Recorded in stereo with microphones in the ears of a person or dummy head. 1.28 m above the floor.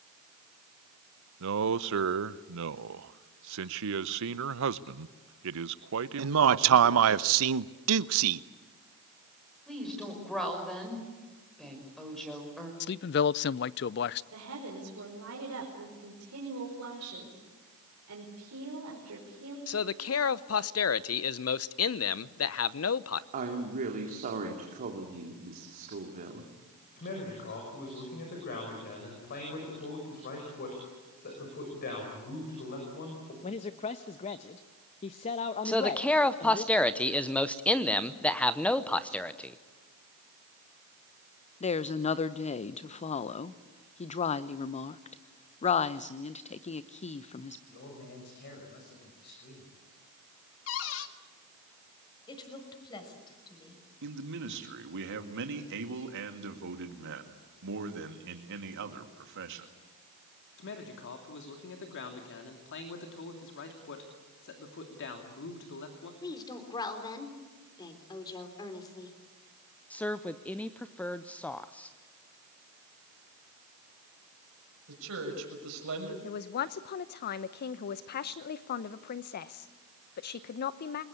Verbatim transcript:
No, sir, no. Since she has seen her husband, it is quite impossible. In my time, I have seen dukes eat. Please don't growl, then, begged Ojo earnestly. Sleep envelops him like to a black... The heavens were lighted up with continual flashes, and peal after peal... So the care of posterity is most in them that have no pot... I'm really sorry to trouble you, Missus Scoville. Smetternikoff, who was looking at the ground again, playing with the toe of his right foot, set the foot down and moved the left one forward. When his request was granted, he set out on his way. So the care of posterity is most in them that have no posterity. There's another day to follow, he dryly remarked, rising and taking a key from his... The old man's terror must have been extreme. It looked pleasant to me. In the ministry, we have many able and devoted men, more than in any other profession. Smetternikoff, who was looking at the ground again and playing with the toe of his right foot, set the foot down and moved to the left one. Please don't growl, then, begged Ojo earnestly. Serve with any preferred sauce. The church with the slender... There was once upon a time a king who was passionately fond of a princess, but she could not be matched.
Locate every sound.
1.4 s a man speaking: 70° right (ahead or behind), 0.8 m
6.2 s a man speaking: 80° right, 0.8 m
9.7 s a woman speaking: centre (ahead or behind), 6 m
12.8 s a man speaking: 55° left (ahead or behind), 0.5 m
14.3 s a woman speaking: 85° right, 5 m
19.7 s a man speaking: 70° left (ahead or behind), 0.8 m
23.3 s a woman speaking: 45° right (ahead or behind), 2.5 m
27.0 s a man speaking: 50° left (ahead or behind), 6 m
33.4 s a man speaking: 35° left (ahead or behind), 0.9 m
35.6 s a man speaking: 5° left (ahead or behind), 0.9 m
41.6 s a woman speaking: 35° left (ahead or behind), 1.0 m
47.7 s a man speaking: 55° left (ahead or behind), 5.5 m
50.7 s a cupboard door: 75° left (ahead or behind), 1.6 m
52.3 s a woman speaking: 25° left (ahead or behind), 5.5 m
54.0 s a man speaking: 65° right (ahead or behind), 2 m
60.6 s a man speaking: 65° left (ahead or behind), 2.5 m
66.2 s a woman speaking: 25° left (ahead or behind), 4 m
69.9 s a woman speaking: 5° left (ahead or behind), 0.6 m
74.9 s a woman speaking: 80° right, 6 m
76.2 s a man speaking: 50° left (ahead or behind), 0.8 m